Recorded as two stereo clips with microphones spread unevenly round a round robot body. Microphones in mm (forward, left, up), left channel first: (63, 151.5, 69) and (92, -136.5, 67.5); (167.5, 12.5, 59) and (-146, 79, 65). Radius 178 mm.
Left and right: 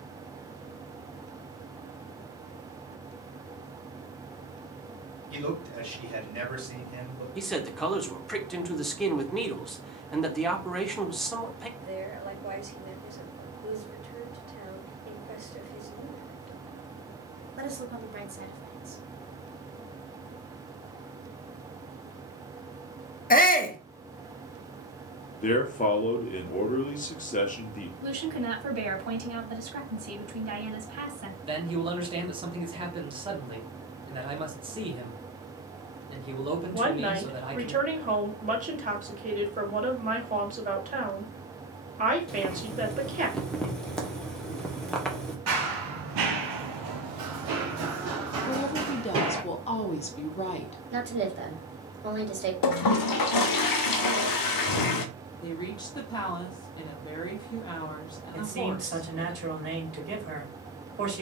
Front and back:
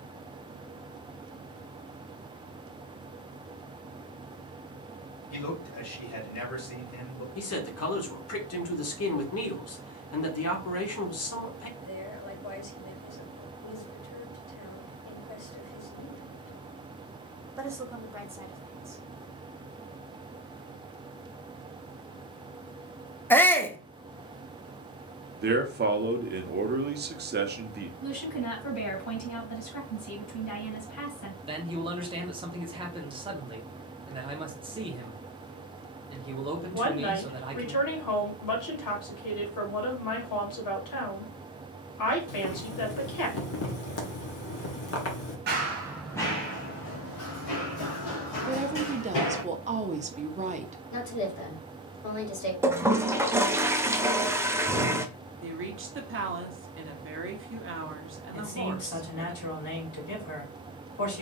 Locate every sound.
5.3 s a man speaking: 45° right, 3 m
7.3 s a man speaking: 5° left, 1.6 m
11.8 s a woman speaking: 30° right, 3 m
17.6 s a woman speaking: 115° right, 1.5 m
23.3 s a shout: 65° left, 1.0 m
25.4 s a man speaking: 135° left, 1.0 m
28.0 s a woman speaking: 50° right, 2.5 m
31.4 s a man speaking: 135° right, 1.4 m
36.7 s a woman speaking: 20° right, 2.5 m
42.3 s boiling: 10° left, 1.5 m
45.5 s running footsteps: 130° right, 0.9 m; by 49.4 s 40° right, 2.5 m
48.5 s a woman speaking: 130° left, 0.9 m
50.9 s a woman speaking: 35° right, 3 m
52.6 s a toilet flushing: 85° left, 0.6 m
55.4 s a woman speaking: 165° left, 1.4 m
58.3 s a man speaking: 35° right, 3 m